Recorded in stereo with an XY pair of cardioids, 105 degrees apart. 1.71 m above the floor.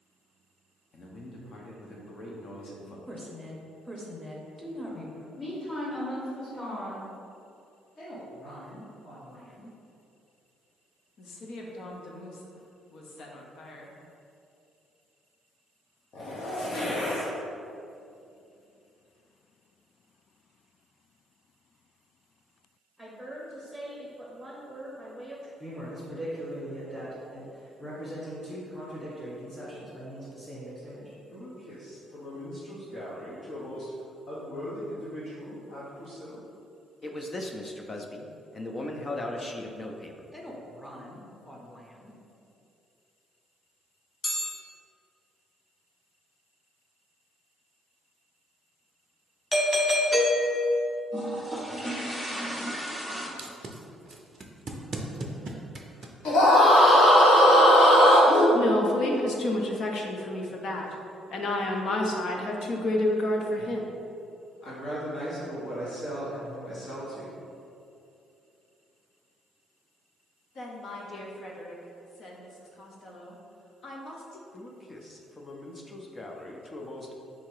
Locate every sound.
0.9 s a man speaking: 45° left, 1.0 m
3.1 s a woman speaking: straight ahead, 0.9 m
5.4 s a woman speaking: 15° left, 1.1 m
8.0 s a woman speaking: 50° left, 1.4 m
11.2 s a woman speaking: 60° left, 0.8 m
16.1 s a zipper: 60° left, 0.9 m
23.0 s a woman speaking: 5° right, 0.8 m
25.6 s a man speaking: 10° left, 1.8 m
31.3 s a man speaking: 55° left, 0.9 m
37.0 s a man speaking: 35° left, 0.5 m
40.3 s a woman speaking: 5° left, 0.8 m
44.2 s a chime: 40° left, 1.8 m
49.5 s a doorbell: straight ahead, 0.6 m
51.1 s a toilet flushing: 10° left, 0.8 m
53.4 s tape being pulled: 35° right, 0.5 m
56.2 s a scream: 60° left, 1.2 m
58.5 s a woman speaking: 50° left, 0.6 m
64.6 s a woman speaking: 55° left, 1.5 m
70.5 s a woman speaking: 55° left, 0.8 m
74.5 s a man speaking: 30° left, 0.6 m